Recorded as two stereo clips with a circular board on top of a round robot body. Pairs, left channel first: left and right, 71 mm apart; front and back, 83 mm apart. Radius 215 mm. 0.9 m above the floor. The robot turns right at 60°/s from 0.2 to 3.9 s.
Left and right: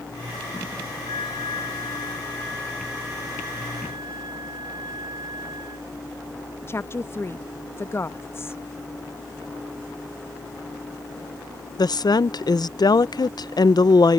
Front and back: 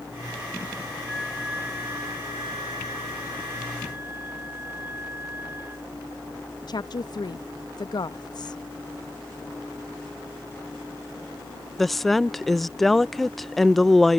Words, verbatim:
Chapter three. The Goths. The scent is delicate and delightful.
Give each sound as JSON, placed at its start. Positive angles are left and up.
{"t": 1.1, "sound": "a flute", "azimuth_deg": 75}
{"t": 6.7, "sound": "a woman speaking", "azimuth_deg": 35}
{"t": 11.8, "sound": "a woman speaking", "azimuth_deg": 90}